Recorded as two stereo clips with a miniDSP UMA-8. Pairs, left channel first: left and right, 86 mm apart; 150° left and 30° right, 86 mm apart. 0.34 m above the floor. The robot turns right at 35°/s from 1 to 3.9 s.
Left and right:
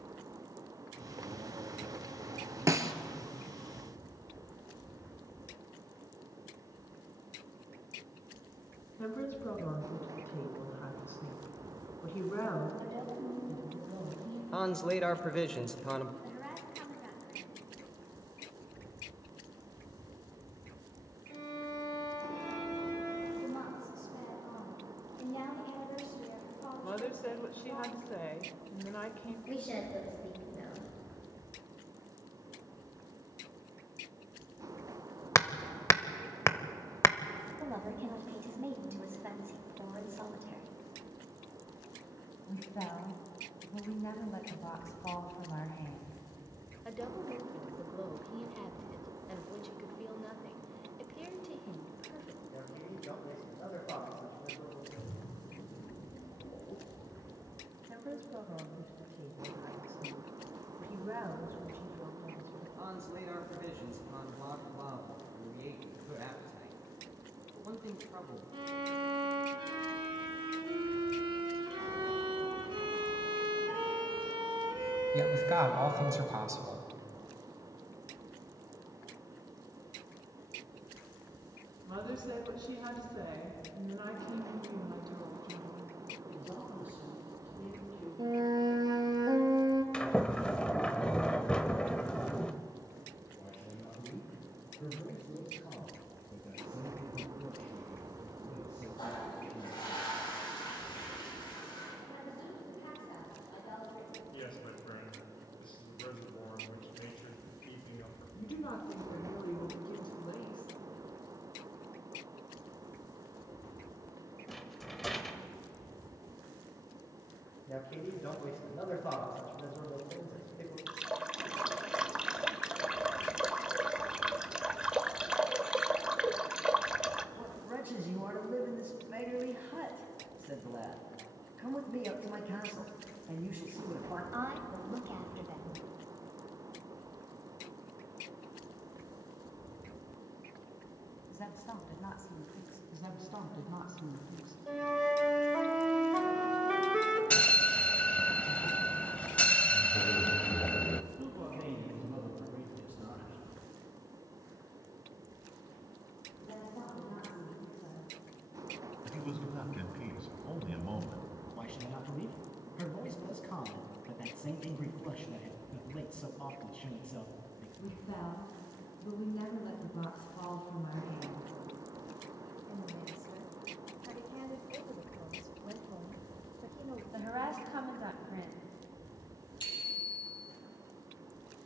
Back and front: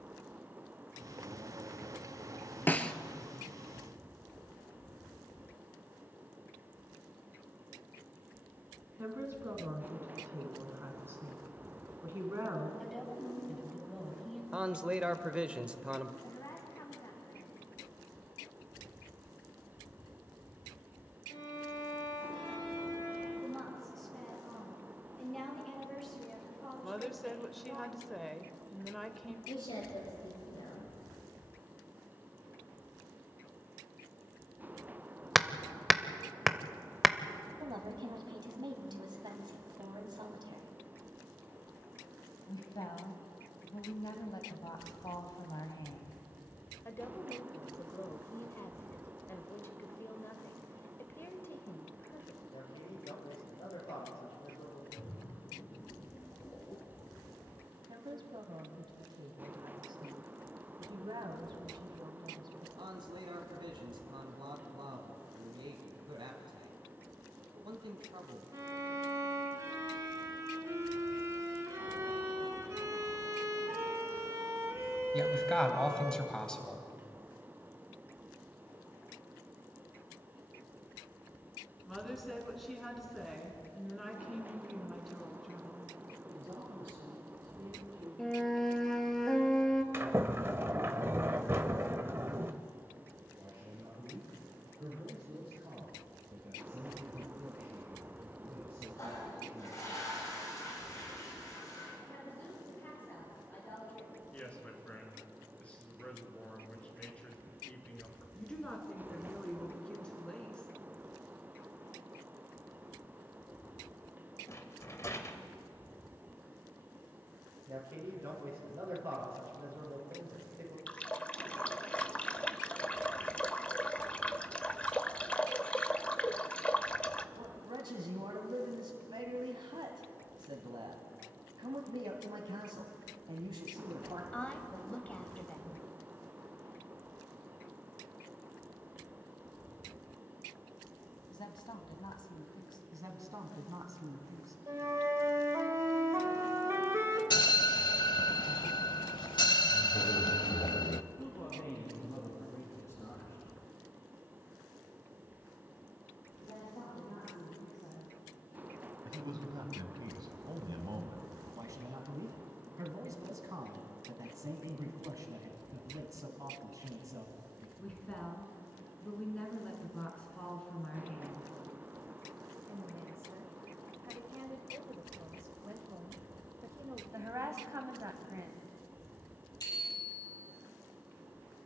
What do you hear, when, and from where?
2.7 s a snare drum: 140° right, 0.9 m; by 2.9 s 130° right, 0.9 m
9.0 s a woman speaking: 30° left, 3.5 m
12.8 s a woman speaking: 120° right, 8 m
14.5 s a man speaking: 20° left, 0.9 m
16.2 s a woman speaking: 170° right, 2.5 m
21.3 s a violin: 115° left, 8 m
23.4 s a woman speaking: 65° left, 7 m
26.8 s a woman speaking: 60° left, 1.2 m
29.5 s a woman speaking: 165° left, 7 m
35.4 s hammering: 60° left, 0.8 m
37.6 s a woman speaking: 35° right, 2.5 m
42.5 s a woman speaking: 130° left, 2 m
46.9 s a woman speaking: straight behind, 1.4 m
52.5 s a man speaking: 135° left, 6.5 m
55.0 s a splash: 90° left, 1.9 m
57.9 s a woman speaking: 35° right, 3 m
62.8 s a man speaking: 35° right, 2 m
68.5 s a violin: 80° right, 2.5 m
75.1 s a man speaking: 130° right, 2 m
81.9 s a woman speaking: 120° right, 4 m
86.3 s a man speaking: 30° left, 5.5 m
88.2 s a flute: 125° right, 1.5 m
89.9 s a sliding door: 15° left, 1.0 m
93.4 s a man speaking: 35° left, 6.5 m
99.0 s a toilet flushing: 100° left, 9 m
102.0 s a woman speaking: 85° left, 9 m
104.3 s a man speaking: 75° left, 4 m
108.3 s a woman speaking: 70° left, 3.5 m
114.5 s a rattle: 175° left, 1.4 m
117.7 s a man speaking: 30° left, 7 m
120.9 s a running tap: 160° right, 0.7 m
127.3 s a man speaking: 25° right, 1.8 m
134.3 s a woman speaking: 140° right, 1.6 m
141.3 s a woman speaking: 145° left, 2 m
142.9 s a woman speaking: 75° right, 2.5 m
144.7 s a flute: 15° right, 1.6 m
147.3 s a bell: 160° left, 0.6 m
151.1 s a man speaking: 160° right, 6.5 m
156.4 s a woman speaking: 110° left, 7.5 m
159.1 s a man speaking: 15° right, 2.5 m
161.6 s a man speaking: 15° left, 2 m
167.8 s a woman speaking: 75° left, 3.5 m
172.7 s a woman speaking: 75° right, 1.1 m
177.1 s a woman speaking: 75° right, 1.9 m
179.6 s a bicycle bell: 110° left, 7 m